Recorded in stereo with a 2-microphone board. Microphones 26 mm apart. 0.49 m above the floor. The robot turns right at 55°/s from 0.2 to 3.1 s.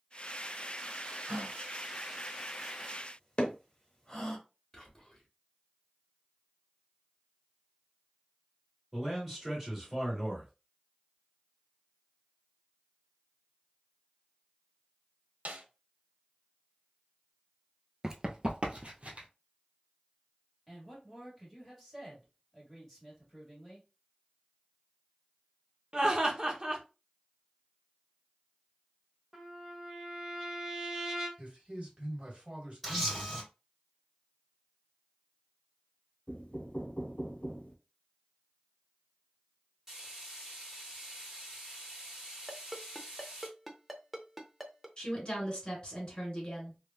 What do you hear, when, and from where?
1.3 s a gasp: 55° right (ahead or behind), 1.1 m; by 4.4 s 25° left (ahead or behind), 1.1 m
3.4 s hammering: 45° left (ahead or behind), 0.7 m
4.7 s whispering: 20° left (ahead or behind), 1.5 m
8.9 s a man speaking: centre (ahead or behind), 2.0 m
15.4 s a snare drum: 70° right (ahead or behind), 0.6 m
18.0 s running footsteps: 25° right (ahead or behind), 0.5 m; by 19.3 s 55° right (ahead or behind), 1.1 m
20.7 s a man speaking: 10° left (ahead or behind), 1.9 m
25.9 s laughter: 25° right (ahead or behind), 0.8 m
29.3 s a trumpet: 20° right (ahead or behind), 0.8 m
31.4 s a man speaking: 45° right (ahead or behind), 1.8 m
32.8 s a camera shutter: 5° left (ahead or behind), 2.0 m
36.3 s knocking: 60° left (ahead or behind), 1.1 m
39.9 s frying: 10° right (ahead or behind), 1.8 m
42.5 s a ringtone: centre (ahead or behind), 0.5 m
45.0 s a woman speaking: 35° left (ahead or behind), 2 m